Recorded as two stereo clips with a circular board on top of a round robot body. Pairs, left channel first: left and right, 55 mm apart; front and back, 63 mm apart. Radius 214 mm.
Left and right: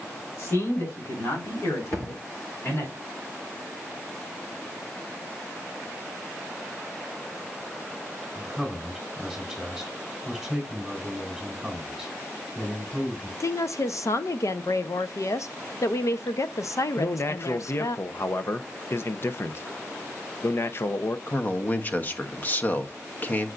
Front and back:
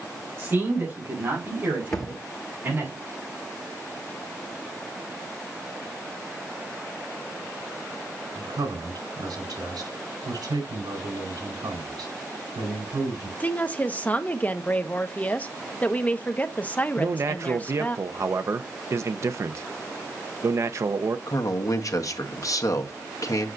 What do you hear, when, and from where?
0.4 s a man speaking: 130° left, 4 m
1.9 s a thud: 55° left, 0.8 m
8.3 s a man speaking: straight behind, 4.5 m
13.4 s a woman speaking: 65° left, 1.0 m
17.0 s a man speaking: 135° left, 0.7 m
21.3 s a man speaking: 30° left, 1.2 m